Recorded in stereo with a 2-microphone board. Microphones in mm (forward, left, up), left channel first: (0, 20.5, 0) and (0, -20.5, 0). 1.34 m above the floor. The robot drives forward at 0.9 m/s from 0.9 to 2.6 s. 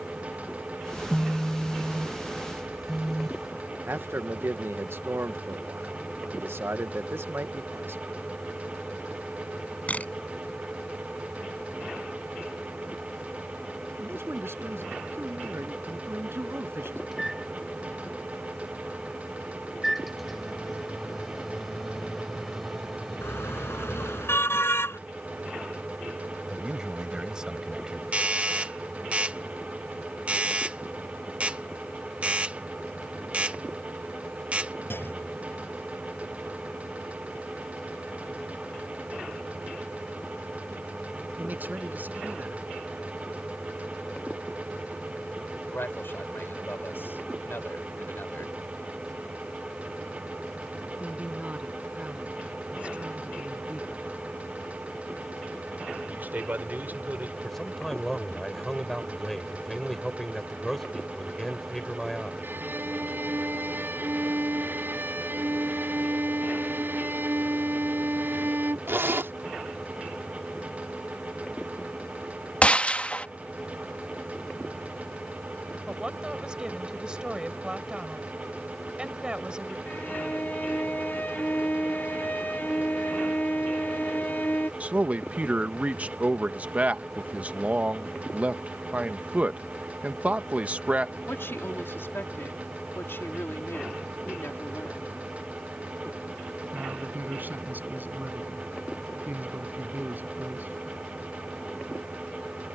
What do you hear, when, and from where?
0.9 s a phone buzzing: 25° left (ahead or behind); by 3.5 s 10° left (ahead or behind)
3.9 s a man speaking: 65° right (ahead or behind)
9.9 s a camera shutter: 35° left (ahead or behind)
14.0 s a man speaking: 75° right (ahead or behind)
17.1 s a microwave: centre (ahead or behind)
23.2 s a car horn: 80° left
26.5 s a man speaking: 20° right (ahead or behind)
28.1 s a doorbell: 30° right (ahead or behind)
34.9 s a clunk: 60° left (ahead or behind)
41.4 s a man speaking: 45° right (ahead or behind)
45.7 s a man speaking: 60° left (ahead or behind)
51.0 s a woman speaking: 25° right (ahead or behind)
56.1 s a man speaking: 45° right (ahead or behind)
57.4 s a man speaking: 5° left (ahead or behind)
62.4 s a violin: 55° right (ahead or behind)
68.9 s a zipper: 70° right (ahead or behind)
72.6 s a gunshot: 30° left (ahead or behind)
75.9 s a woman speaking: 25° right (ahead or behind)
79.9 s a violin: 45° left (ahead or behind)
84.8 s a man speaking: 35° right (ahead or behind)
91.3 s a woman speaking: 70° left (ahead or behind)
96.7 s a man speaking: 50° right (ahead or behind)